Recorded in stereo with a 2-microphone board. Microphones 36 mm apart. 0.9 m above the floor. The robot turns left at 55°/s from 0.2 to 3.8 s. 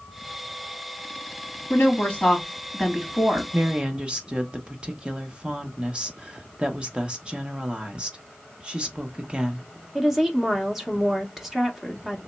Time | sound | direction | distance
1.7 | a woman speaking | 50° left | 1.6 m
3.5 | a woman speaking | 35° right (ahead or behind) | 0.7 m
9.9 | a woman speaking | 10° right (ahead or behind) | 0.7 m